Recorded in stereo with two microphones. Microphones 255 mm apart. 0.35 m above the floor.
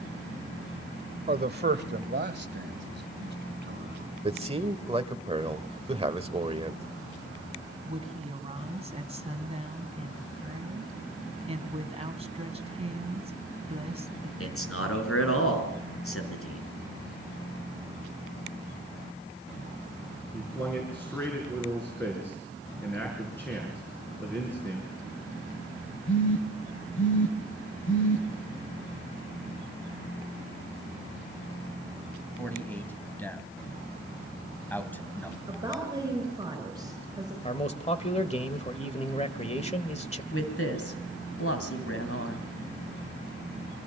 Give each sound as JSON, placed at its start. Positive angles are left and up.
{"t": 1.3, "sound": "a man speaking", "side_deg": -35, "distance_m": 1.0}
{"t": 4.2, "sound": "a man speaking", "side_deg": -25, "distance_m": 1.3}
{"t": 7.8, "sound": "a woman speaking", "side_deg": -25, "distance_m": 2.5}
{"t": 14.4, "sound": "a man speaking", "side_deg": 60, "distance_m": 5.0}
{"t": 20.3, "sound": "a man speaking", "side_deg": 10, "distance_m": 4.5}
{"t": 26.1, "sound": "a phone buzzing", "side_deg": 50, "distance_m": 4.0}
{"t": 32.4, "sound": "a man speaking", "side_deg": 5, "distance_m": 2.5}
{"t": 35.5, "sound": "a woman speaking", "side_deg": -15, "distance_m": 5.0}
{"t": 37.4, "sound": "a man speaking", "side_deg": 25, "distance_m": 1.5}
{"t": 40.3, "sound": "a woman speaking", "side_deg": 60, "distance_m": 2.5}